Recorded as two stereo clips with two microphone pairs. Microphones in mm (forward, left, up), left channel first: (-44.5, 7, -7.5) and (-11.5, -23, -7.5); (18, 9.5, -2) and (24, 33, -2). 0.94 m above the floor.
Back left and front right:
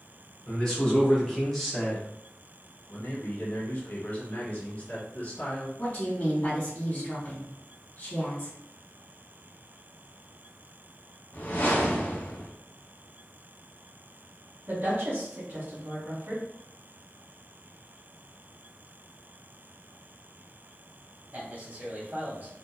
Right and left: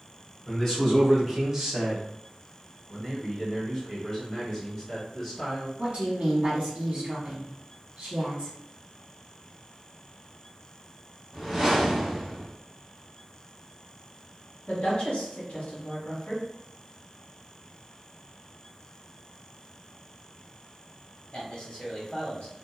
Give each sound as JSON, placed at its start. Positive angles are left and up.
{"t": 0.5, "sound": "a man speaking", "azimuth_deg": -160, "distance_m": 1.1}
{"t": 2.9, "sound": "a man speaking", "azimuth_deg": 175, "distance_m": 1.4}
{"t": 5.8, "sound": "a woman speaking", "azimuth_deg": 90, "distance_m": 1.1}
{"t": 11.3, "sound": "a whoosh", "azimuth_deg": 150, "distance_m": 0.8}
{"t": 14.7, "sound": "a woman speaking", "azimuth_deg": -80, "distance_m": 1.3}
{"t": 21.3, "sound": "a man speaking", "azimuth_deg": -85, "distance_m": 1.3}